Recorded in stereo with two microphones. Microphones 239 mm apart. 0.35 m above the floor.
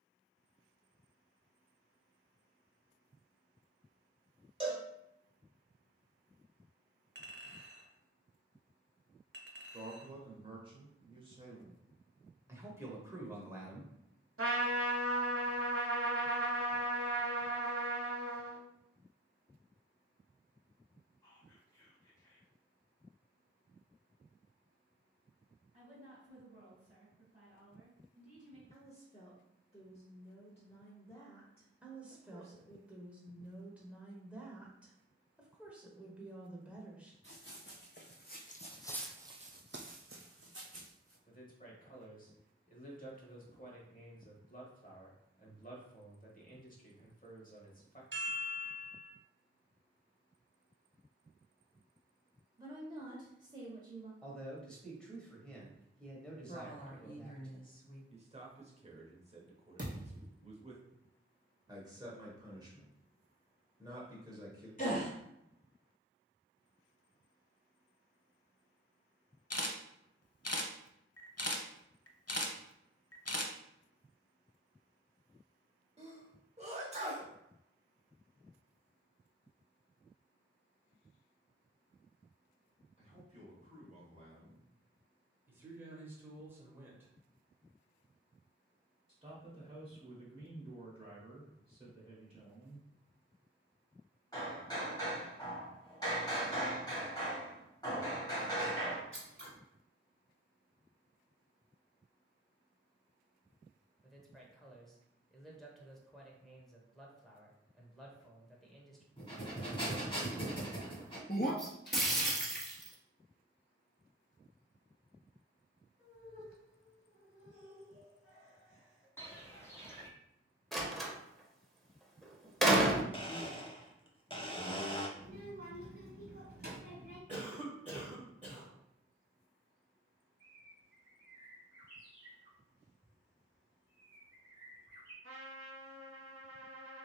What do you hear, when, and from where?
4.6 s a cowbell: 20° right (ahead or behind), 1.2 m
7.2 s a clink: 45° right (ahead or behind), 0.6 m
9.7 s a man speaking: 20° right (ahead or behind), 1.1 m
12.5 s a man speaking: 10° right (ahead or behind), 0.9 m
14.4 s a trumpet: 65° right (ahead or behind), 0.8 m
21.2 s whispering: 15° left (ahead or behind), 1.4 m
25.7 s a woman speaking: 25° right (ahead or behind), 2.0 m
28.7 s a woman speaking: 25° left (ahead or behind), 1.1 m
31.8 s a woman speaking: 5° right (ahead or behind), 0.8 m
37.2 s running footsteps: 55° left (ahead or behind), 1.4 m; by 41.2 s 80° right, 1.4 m
41.3 s a man speaking: 35° left (ahead or behind), 1.2 m
48.1 s a chime: 50° right (ahead or behind), 1.1 m
52.6 s a woman speaking: 20° right (ahead or behind), 0.8 m
54.2 s a man speaking: 5° left (ahead or behind), 1.3 m
56.5 s a woman speaking: 35° left (ahead or behind), 1.0 m
58.1 s a man speaking: 25° right (ahead or behind), 0.9 m
59.8 s a thud: 35° right (ahead or behind), 1.4 m
61.7 s a man speaking: 15° right (ahead or behind), 1.3 m
64.8 s a gasp: 30° left (ahead or behind), 0.9 m
69.5 s a camera shutter: 80° left, 0.5 m
76.0 s a sneeze: 25° right (ahead or behind), 0.9 m
83.0 s a man speaking: 30° left (ahead or behind), 1.7 m
85.5 s a man speaking: 10° right (ahead or behind), 1.0 m
89.1 s a man speaking: 25° right (ahead or behind), 1.3 m
94.3 s hammering: 15° left (ahead or behind), 1.4 m
99.1 s scissors: 50° right (ahead or behind), 1.4 m
104.0 s a man speaking: centre (ahead or behind), 0.9 m
109.2 s breathing: 20° left (ahead or behind), 1.4 m
111.3 s breaking glass: 45° left (ahead or behind), 0.7 m
116.0 s laughter: 25° left (ahead or behind), 1.8 m
119.2 s footsteps: 10° left (ahead or behind), 0.7 m
120.7 s a door slam: centre (ahead or behind), 0.7 m
123.1 s a blender: 20° left (ahead or behind), 0.6 m
125.2 s a child speaking: 40° right (ahead or behind), 1.8 m
127.3 s a cough: 5° right (ahead or behind), 2.0 m
130.4 s a bird: 30° left (ahead or behind), 1.7 m
135.2 s a trumpet: 70° right (ahead or behind), 1.6 m